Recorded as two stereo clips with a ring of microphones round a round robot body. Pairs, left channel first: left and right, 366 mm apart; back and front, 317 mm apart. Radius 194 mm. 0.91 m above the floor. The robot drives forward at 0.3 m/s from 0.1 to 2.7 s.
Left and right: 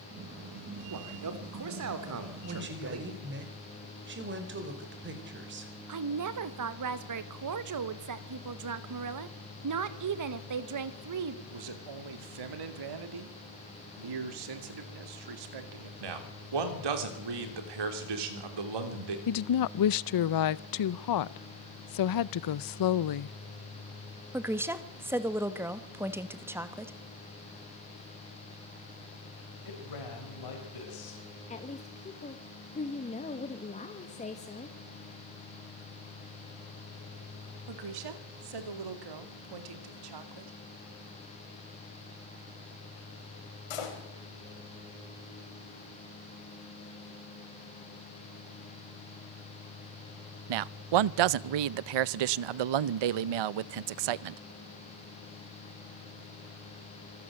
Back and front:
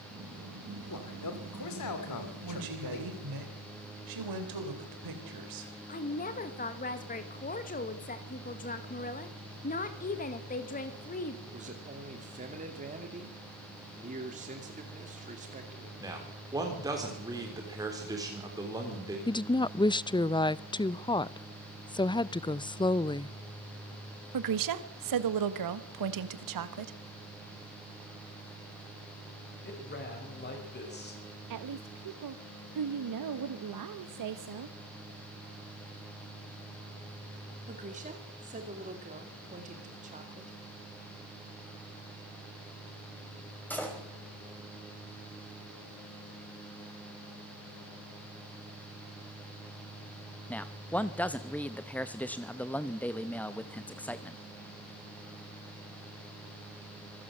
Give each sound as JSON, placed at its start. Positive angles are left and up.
{"t": 0.9, "sound": "a man speaking", "azimuth_deg": -135, "distance_m": 2.5}
{"t": 2.5, "sound": "a woman speaking", "azimuth_deg": -30, "distance_m": 4.0}
{"t": 5.9, "sound": "a woman speaking", "azimuth_deg": -120, "distance_m": 1.5}
{"t": 11.5, "sound": "a man speaking", "azimuth_deg": -70, "distance_m": 2.5}
{"t": 16.0, "sound": "a man speaking", "azimuth_deg": -80, "distance_m": 3.5}
{"t": 19.3, "sound": "a woman speaking", "azimuth_deg": 105, "distance_m": 0.7}
{"t": 24.3, "sound": "a woman speaking", "azimuth_deg": -5, "distance_m": 1.4}
{"t": 29.6, "sound": "a man speaking", "azimuth_deg": 120, "distance_m": 5.0}
{"t": 31.5, "sound": "a woman speaking", "azimuth_deg": 20, "distance_m": 1.1}
{"t": 37.7, "sound": "a woman speaking", "azimuth_deg": -70, "distance_m": 2.5}
{"t": 43.7, "sound": "a door slam", "azimuth_deg": 95, "distance_m": 4.5}
{"t": 50.5, "sound": "a man speaking", "azimuth_deg": -95, "distance_m": 0.6}